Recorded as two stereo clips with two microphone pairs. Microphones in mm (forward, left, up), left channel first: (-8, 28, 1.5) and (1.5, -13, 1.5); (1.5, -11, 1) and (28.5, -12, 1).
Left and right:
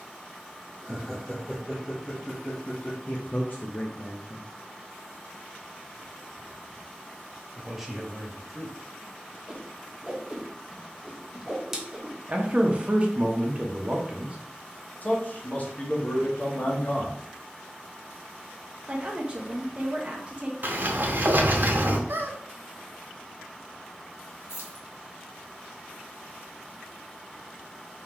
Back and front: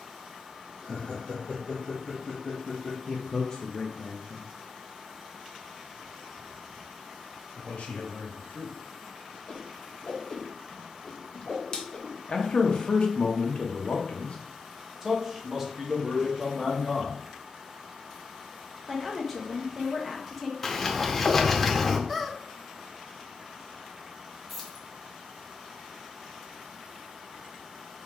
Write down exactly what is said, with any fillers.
He approached the great man. Well, she had learned the truth. After a first moment of reluctance, such must be the verdict of mankind. Like other children, they were apt to take...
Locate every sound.
0.8 s laughter: 165° right, 1.5 m; by 3.0 s 130° left, 1.1 m
3.1 s a man speaking: 130° left, 0.7 m
7.5 s a man speaking: 155° right, 1.1 m
9.5 s a whoosh: 150° right, 0.9 m
12.3 s a man speaking: 135° right, 0.7 m
15.0 s a man speaking: 75° left, 1.3 m
18.9 s a woman speaking: 95° right, 0.7 m
20.6 s a sliding door: 100° right, 0.7 m
22.1 s a squeak: 90° right, 0.6 m
24.5 s keys jangling: 100° left, 1.3 m